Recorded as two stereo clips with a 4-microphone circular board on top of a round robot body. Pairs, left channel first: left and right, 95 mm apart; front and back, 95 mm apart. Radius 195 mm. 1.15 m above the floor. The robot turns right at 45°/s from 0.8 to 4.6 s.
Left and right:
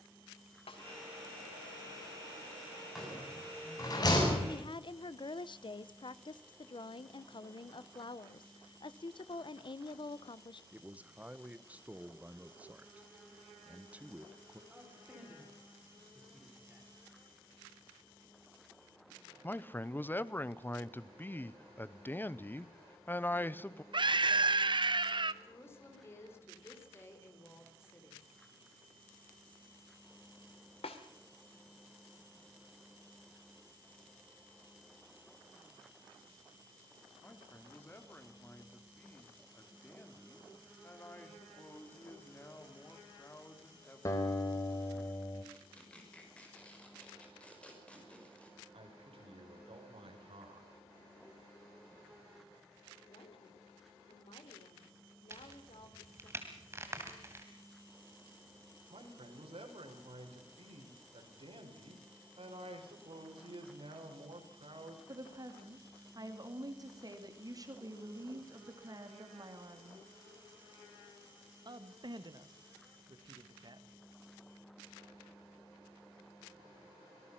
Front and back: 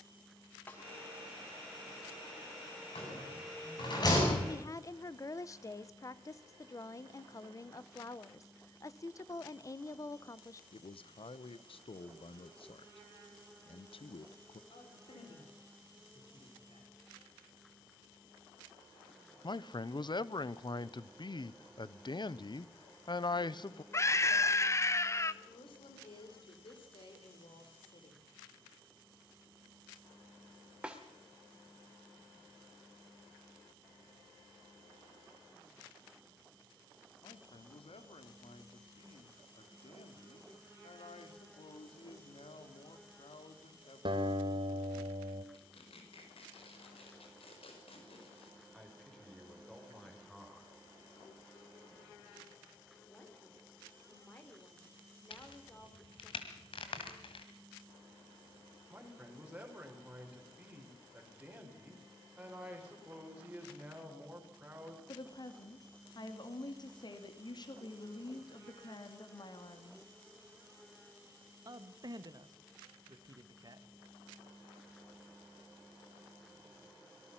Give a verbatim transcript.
She had in her girlish days practiced the drawing and coloring of flowers, a suitable and amiable accomplishment. It was highly extolled by Mozart, and to it... My friend was ever inclined to be a dandy, and I suppose... Jerusalem is to this day a walled city. My friend was ever inclined to be a dandy, and I suppose he is now more proud than ever. I pity you with all my heart. What is it? The mighty one, now resolved to strike. My friend was ever inclined to be a dandy, and I suppose he is now more proud. For the present, I have only to say that you shall be relieved of the command of my army. Abandon us, repeated the cat.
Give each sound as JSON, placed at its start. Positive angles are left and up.
{"t": 0.7, "sound": "a snare drum", "azimuth_deg": 75, "distance_m": 4.0}
{"t": 3.0, "sound": "a rattle", "azimuth_deg": -5, "distance_m": 9.0}
{"t": 4.5, "sound": "a woman speaking", "azimuth_deg": 50, "distance_m": 0.9}
{"t": 10.7, "sound": "a man speaking", "azimuth_deg": -15, "distance_m": 1.1}
{"t": 14.7, "sound": "a man speaking", "azimuth_deg": -15, "distance_m": 5.5}
{"t": 19.4, "sound": "a man speaking", "azimuth_deg": 25, "distance_m": 1.1}
{"t": 23.9, "sound": "a scream", "azimuth_deg": -60, "distance_m": 1.3}
{"t": 25.4, "sound": "a woman speaking", "azimuth_deg": 25, "distance_m": 4.5}
{"t": 30.8, "sound": "a snare drum", "azimuth_deg": 100, "distance_m": 1.4}
{"t": 37.2, "sound": "a man speaking", "azimuth_deg": 20, "distance_m": 3.0}
{"t": 44.0, "sound": "a guitar", "azimuth_deg": 145, "distance_m": 1.2}
{"t": 45.5, "sound": "tearing paper", "azimuth_deg": 10, "distance_m": 5.5}
{"t": 48.7, "sound": "a man speaking", "azimuth_deg": -85, "distance_m": 5.5}
{"t": 53.0, "sound": "a woman speaking", "azimuth_deg": 70, "distance_m": 3.5}
{"t": 55.3, "sound": "a crack", "azimuth_deg": -30, "distance_m": 1.8}
{"t": 58.9, "sound": "a man speaking", "azimuth_deg": -105, "distance_m": 6.0}
{"t": 65.1, "sound": "a woman speaking", "azimuth_deg": -40, "distance_m": 2.5}
{"t": 71.7, "sound": "a man speaking", "azimuth_deg": -135, "distance_m": 1.6}